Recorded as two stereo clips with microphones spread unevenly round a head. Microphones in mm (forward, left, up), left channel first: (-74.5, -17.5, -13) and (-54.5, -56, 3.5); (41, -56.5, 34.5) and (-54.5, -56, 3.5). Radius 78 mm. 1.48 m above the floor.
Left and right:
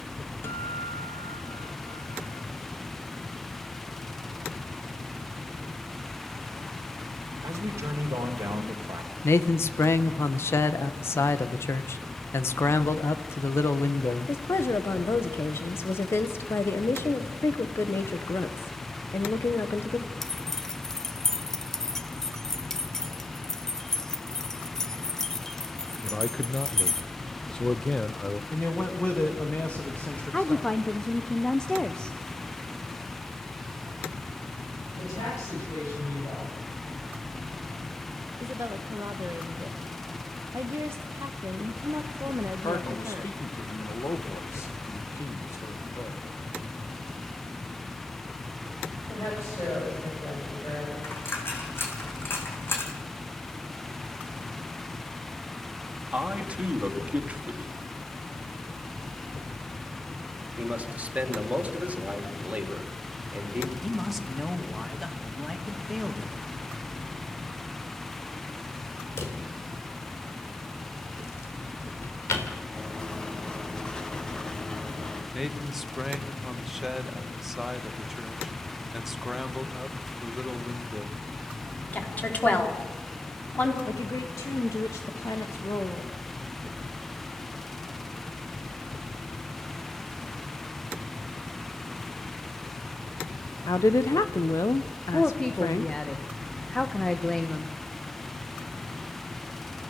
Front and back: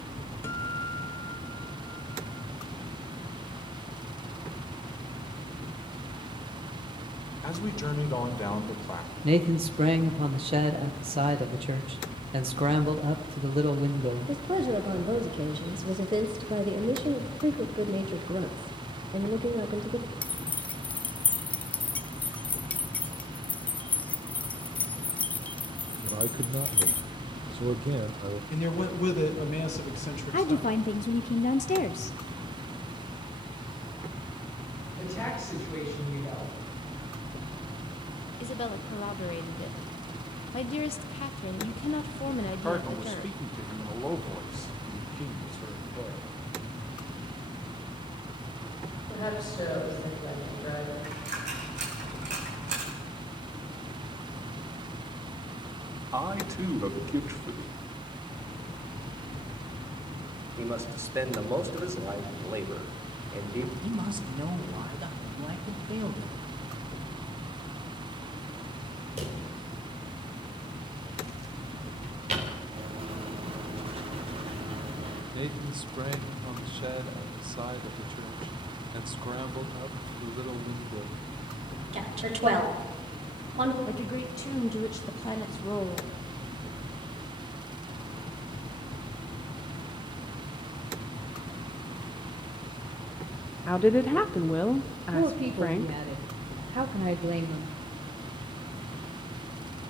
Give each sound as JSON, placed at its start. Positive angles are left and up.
{"t": 0.4, "sound": "a guitar", "azimuth_deg": 80, "distance_m": 1.0}
{"t": 7.4, "sound": "a man speaking", "azimuth_deg": -50, "distance_m": 2.5}
{"t": 9.2, "sound": "a man speaking", "azimuth_deg": 135, "distance_m": 1.2}
{"t": 14.3, "sound": "a woman speaking", "azimuth_deg": 130, "distance_m": 1.1}
{"t": 20.2, "sound": "keys jangling", "azimuth_deg": 10, "distance_m": 0.5}
{"t": 26.0, "sound": "a man speaking", "azimuth_deg": -170, "distance_m": 0.6}
{"t": 28.5, "sound": "a man speaking", "azimuth_deg": 35, "distance_m": 1.8}
{"t": 30.3, "sound": "a woman speaking", "azimuth_deg": 35, "distance_m": 0.5}
{"t": 35.0, "sound": "a woman speaking", "azimuth_deg": 85, "distance_m": 8.5}
{"t": 38.4, "sound": "a woman speaking", "azimuth_deg": -15, "distance_m": 1.0}
{"t": 42.6, "sound": "a man speaking", "azimuth_deg": 90, "distance_m": 1.4}
{"t": 49.1, "sound": "a woman speaking", "azimuth_deg": 60, "distance_m": 8.5}
{"t": 51.0, "sound": "a dropped coin", "azimuth_deg": 155, "distance_m": 4.5}
{"t": 56.1, "sound": "a man speaking", "azimuth_deg": -120, "distance_m": 2.5}
{"t": 60.6, "sound": "a man speaking", "azimuth_deg": -115, "distance_m": 2.5}
{"t": 63.8, "sound": "a man speaking", "azimuth_deg": -150, "distance_m": 2.5}
{"t": 69.2, "sound": "a drawer", "azimuth_deg": 135, "distance_m": 3.5}
{"t": 72.8, "sound": "writing", "azimuth_deg": -155, "distance_m": 2.0}
{"t": 75.3, "sound": "a man speaking", "azimuth_deg": -145, "distance_m": 1.5}
{"t": 81.9, "sound": "a woman speaking", "azimuth_deg": 170, "distance_m": 4.0}
{"t": 83.8, "sound": "a woman speaking", "azimuth_deg": 65, "distance_m": 1.6}
{"t": 93.7, "sound": "a woman speaking", "azimuth_deg": 80, "distance_m": 0.6}
{"t": 95.1, "sound": "a woman speaking", "azimuth_deg": -165, "distance_m": 1.2}